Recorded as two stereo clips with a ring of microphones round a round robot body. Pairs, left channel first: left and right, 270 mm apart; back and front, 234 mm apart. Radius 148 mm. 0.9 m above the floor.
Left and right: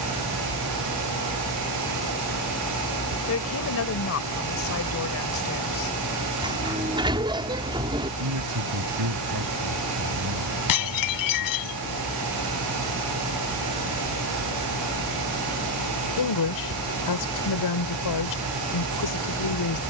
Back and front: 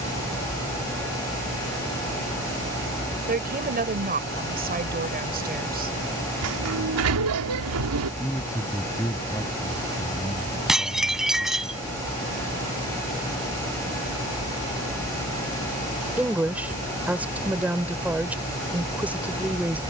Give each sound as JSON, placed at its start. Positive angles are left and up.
{"t": 3.3, "sound": "a woman speaking", "azimuth_deg": 50}
{"t": 6.4, "sound": "a sliding door", "azimuth_deg": -15}
{"t": 8.2, "sound": "a man speaking", "azimuth_deg": -100}
{"t": 10.7, "sound": "dishes clattering", "azimuth_deg": 90}
{"t": 16.2, "sound": "a woman speaking", "azimuth_deg": 85}